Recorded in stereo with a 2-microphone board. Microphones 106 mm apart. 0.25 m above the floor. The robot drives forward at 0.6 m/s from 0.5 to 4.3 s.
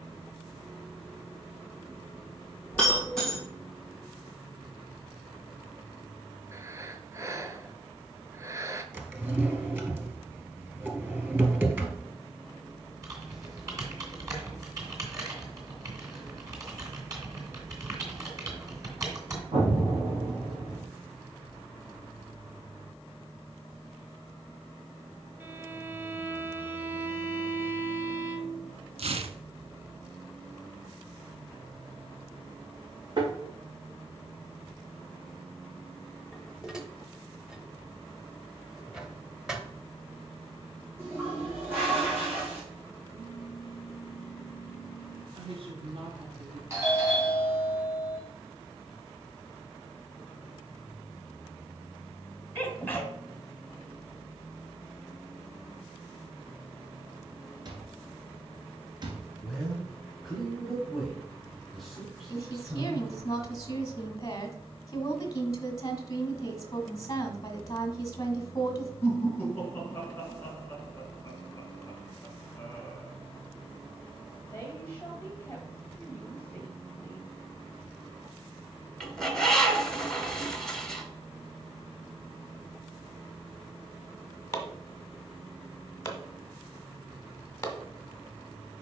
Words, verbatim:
If his hearing is not too seriously impaired, he will begin to attempt to imitate spoken sounds by the time he is twenty-four to... They shall be kept for you safely.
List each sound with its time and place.
2.7 s breaking glass: 5° left (ahead or behind), 2 m
6.5 s breathing: 30° right (ahead or behind), 0.7 m
8.9 s a drawer: 15° right (ahead or behind), 1.0 m
13.0 s typing on a keyboard: 35° right (ahead or behind), 2.5 m
19.5 s an explosion: 65° right (ahead or behind), 2.5 m
25.4 s a violin: 20° right (ahead or behind), 0.6 m
29.0 s tearing paper: 70° right (ahead or behind), 0.7 m
33.2 s a thud: 45° right (ahead or behind), 3.5 m
36.3 s dishes clattering: 5° right (ahead or behind), 0.9 m
41.0 s a toilet flushing: 15° right (ahead or behind), 4 m
43.1 s a phone buzzing: centre (ahead or behind), 4.5 m
45.3 s a woman speaking: 55° right (ahead or behind), 3 m
46.7 s a doorbell: 30° right (ahead or behind), 3 m
52.5 s a sneeze: 20° left (ahead or behind), 1.6 m
57.6 s an alarm clock: 40° right (ahead or behind), 1.7 m
59.4 s a man speaking: centre (ahead or behind), 1.2 m
62.3 s a woman speaking: 30° left (ahead or behind), 1.7 m
69.0 s laughter: 25° left (ahead or behind), 3 m
74.5 s a woman speaking: 20° left (ahead or behind), 1.3 m
79.0 s a bird: 5° left (ahead or behind), 1.2 m
84.5 s chopping: 25° left (ahead or behind), 1.2 m